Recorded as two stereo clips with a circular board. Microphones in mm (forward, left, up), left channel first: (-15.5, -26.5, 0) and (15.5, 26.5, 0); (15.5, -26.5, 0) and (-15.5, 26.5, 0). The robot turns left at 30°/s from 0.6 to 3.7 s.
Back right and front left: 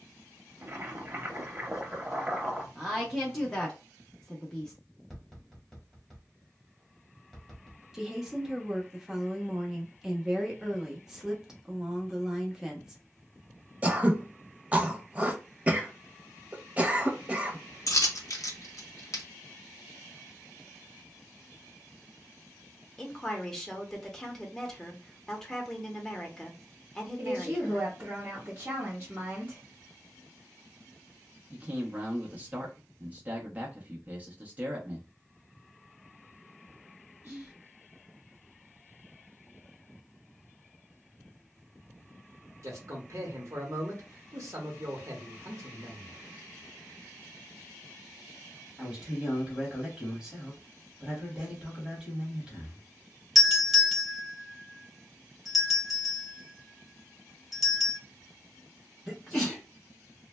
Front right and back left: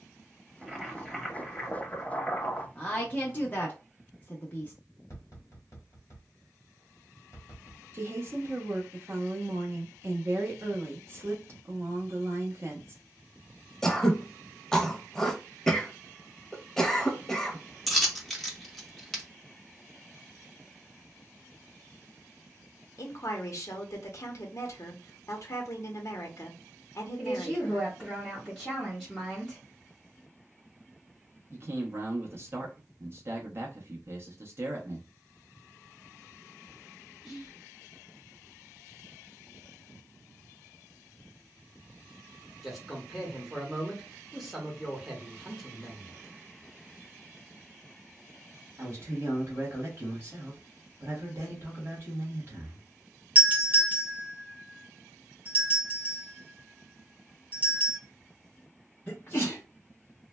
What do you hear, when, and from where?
0.6 s boiling: 40° left, 0.6 m; by 2.6 s 20° right, 0.6 m
2.8 s a woman speaking: 25° right, 0.7 m; by 4.7 s 55° right, 0.7 m
5.1 s tapping: 35° right, 1.1 m
7.9 s a woman speaking: 140° left, 0.8 m
13.8 s throat clearing: 15° left, 0.5 m
17.9 s a dropped coin: 150° right, 0.6 m
23.0 s a woman speaking: 40° right, 0.8 m
27.2 s a woman speaking: 25° left, 1.2 m
31.5 s a man speaking: 110° left, 0.7 m
37.2 s whispering: 30° left, 1.6 m
42.6 s a man speaking: 30° left, 1.0 m
48.8 s a man speaking: 130° left, 1.4 m
53.4 s a doorbell: 145° left, 0.9 m
59.1 s a sneeze: 45° right, 0.9 m